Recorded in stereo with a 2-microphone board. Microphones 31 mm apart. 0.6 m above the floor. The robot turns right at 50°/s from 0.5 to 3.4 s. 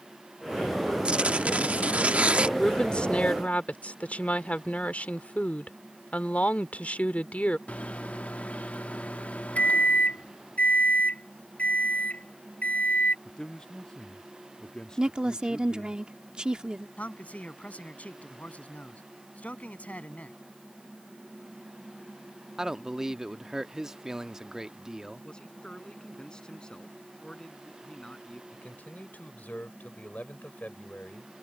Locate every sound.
1.1 s tearing paper: 125° right; by 2.5 s 55° right
2.6 s a woman speaking: 20° left; by 7.6 s 65° left
7.7 s a microwave: 50° left (ahead or behind)
13.2 s a man speaking: 25° left (ahead or behind)
15.0 s a woman speaking: 25° right (ahead or behind)
17.0 s a man speaking: 50° left (ahead or behind)
22.6 s a man speaking: 15° right (ahead or behind)
25.2 s a man speaking: 25° left (ahead or behind)
28.5 s a man speaking: 65° left (ahead or behind)